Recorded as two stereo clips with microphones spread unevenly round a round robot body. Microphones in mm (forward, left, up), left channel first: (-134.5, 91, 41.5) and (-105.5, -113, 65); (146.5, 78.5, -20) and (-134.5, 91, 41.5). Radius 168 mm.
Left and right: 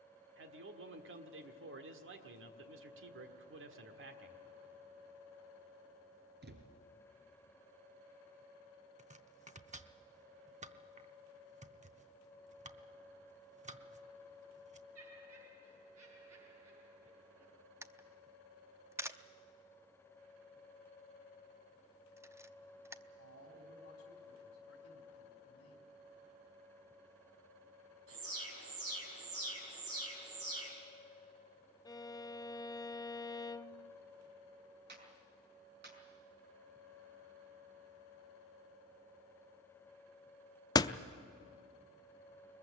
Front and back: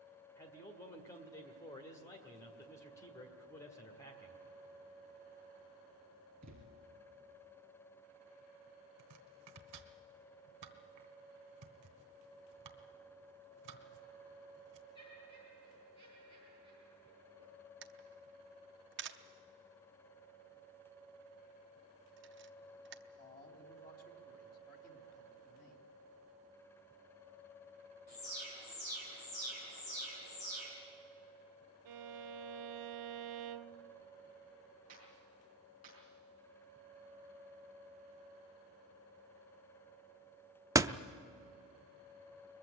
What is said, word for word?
Had the old woman come the day before, it is likely enough that Mister T-Bird would have sent her packing.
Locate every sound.
0.4 s a man speaking: 75° right, 1.7 m
6.4 s a thud: 115° right, 2.5 m
9.0 s chopping: 140° right, 1.1 m
14.9 s laughter: 80° right, 8.5 m
17.8 s a camera shutter: 160° right, 0.9 m
23.2 s a man speaking: 55° left, 3.5 m
28.1 s an alarm: 70° right, 6 m
31.9 s a violin: 170° left, 0.7 m
34.9 s a clap: 115° right, 5.5 m
40.8 s a door slam: 85° left, 0.5 m